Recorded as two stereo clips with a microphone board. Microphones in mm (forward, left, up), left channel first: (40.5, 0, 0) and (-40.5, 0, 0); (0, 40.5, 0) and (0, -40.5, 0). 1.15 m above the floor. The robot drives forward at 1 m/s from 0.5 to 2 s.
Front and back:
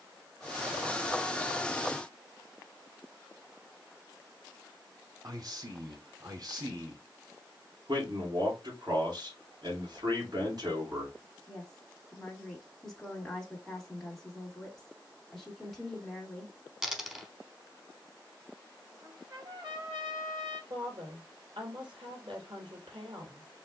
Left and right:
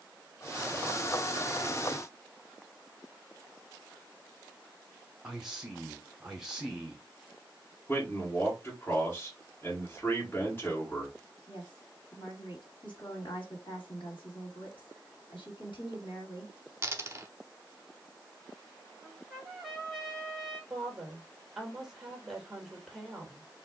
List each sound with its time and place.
5.2 s a man speaking: 175° right, 0.9 m
7.9 s a man speaking: 155° left, 1.8 m
11.5 s a woman speaking: 85° left, 2 m
16.8 s a dropped coin: 100° right, 0.9 m
19.0 s a trumpet: 175° left, 2.0 m
20.7 s a woman speaking: 175° right, 1.9 m